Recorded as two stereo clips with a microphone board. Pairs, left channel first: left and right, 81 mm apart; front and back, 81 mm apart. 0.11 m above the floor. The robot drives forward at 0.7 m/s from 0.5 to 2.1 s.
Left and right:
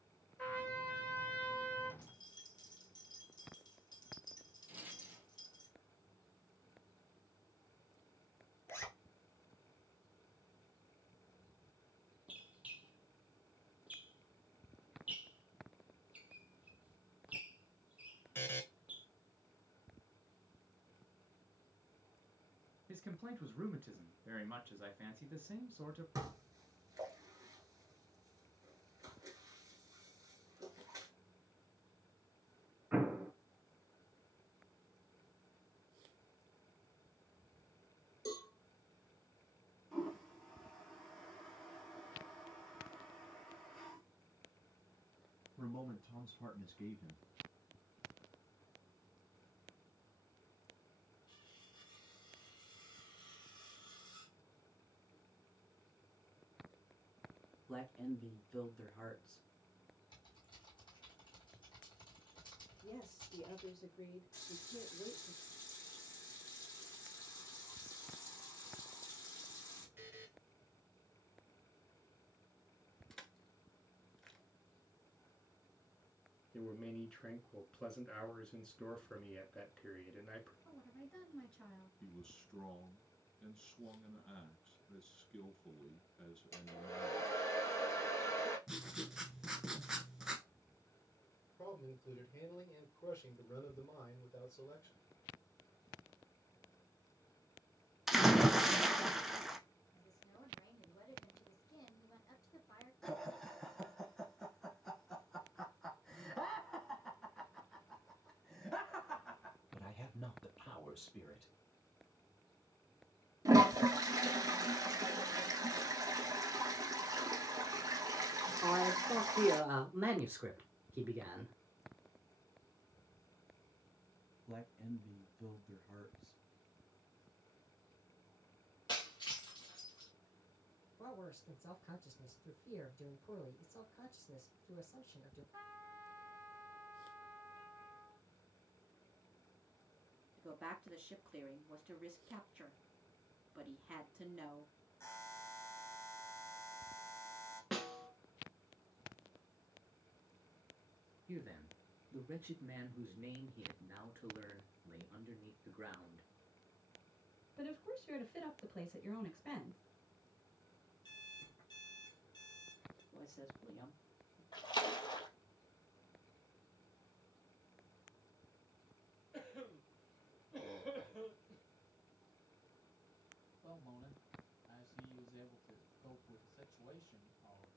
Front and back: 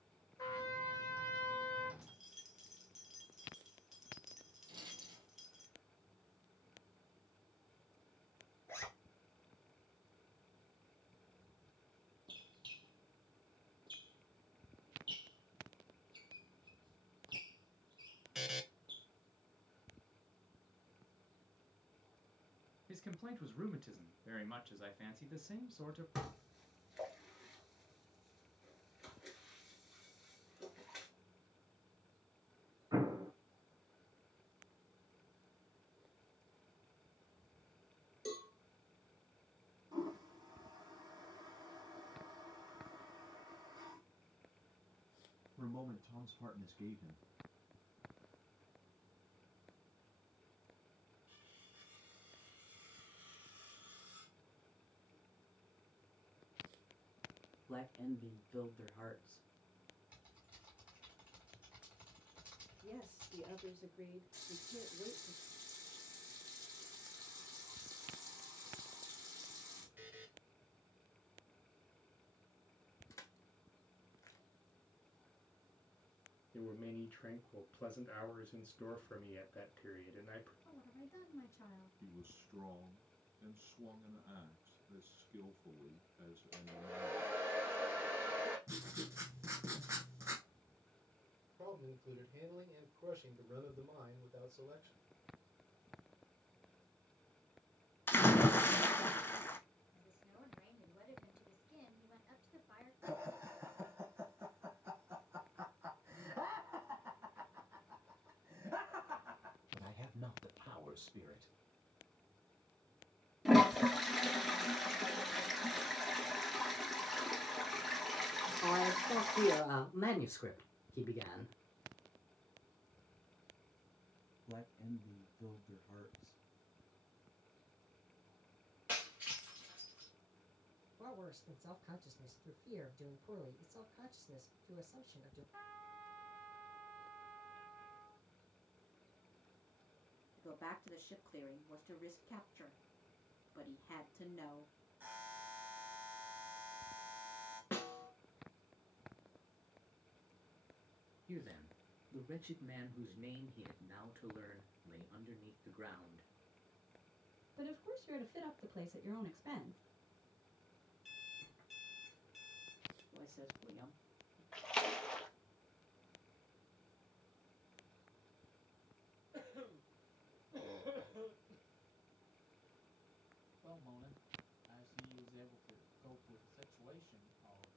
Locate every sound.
0.4 s a trumpet: 20° left, 1.6 m; by 1.9 s 70° left, 1.1 m
2.0 s keys jangling: 95° left, 1.6 m
4.7 s a rattle: 160° right, 0.6 m
8.7 s a zipper: 45° left, 1.1 m
12.3 s a squeak: 165° right, 0.6 m
18.4 s a buzzer: 100° left, 0.6 m
22.9 s a man speaking: 105° right, 1.3 m
26.1 s dishes clattering: 95° right, 1.2 m
32.9 s an explosion: 160° right, 0.6 m
38.2 s a cowbell: 85° left, 1.7 m
39.9 s a toilet flushing: 170° left, 1.5 m
45.6 s a man speaking: 165° left, 2.5 m
51.3 s cutlery clinking: 115° left, 2.5 m
57.7 s a man speaking: 25° left, 1.4 m
60.1 s typing on a keyboard: 105° left, 2.5 m
62.8 s a woman speaking: 115° left, 2.5 m
64.3 s a running tap: 135° left, 2.5 m
70.0 s a buzzer: 130° right, 0.8 m
73.1 s crushing: 10° left, 0.7 m
76.5 s a man speaking: 20° left, 1.0 m
80.7 s a woman speaking: 20° left, 1.6 m
82.0 s a man speaking: 165° left, 1.4 m
86.5 s a hair dryer: 130° left, 2 m
88.7 s writing: 170° right, 1.2 m
91.6 s a man speaking: 135° left, 3 m
98.1 s a splash: 10° right, 0.5 m
99.9 s a woman speaking: 105° left, 2 m
103.0 s laughter: 170° left, 1.3 m
109.7 s a man speaking: 155° left, 1.8 m
113.5 s a toilet flushing: 90° right, 0.7 m
118.6 s a man speaking: 35° right, 1.4 m
124.5 s a man speaking: 10° right, 1.5 m
128.9 s breaking glass: 110° left, 1.9 m
131.0 s a man speaking: 145° left, 3 m
135.5 s a trumpet: 120° right, 1.7 m
140.4 s a woman speaking: 30° right, 1.2 m
145.0 s a buzzer: 125° left, 0.9 m
147.7 s a snare drum: straight ahead, 0.9 m
151.3 s a man speaking: 135° right, 1.5 m
157.6 s a woman speaking: 165° left, 2 m
161.1 s an alarm clock: 90° left, 1.5 m
163.1 s a man speaking: 130° left, 2.5 m
164.5 s a splash: 80° left, 0.7 m
169.3 s a cough: 175° left, 2 m
173.6 s a man speaking: 130° left, 3 m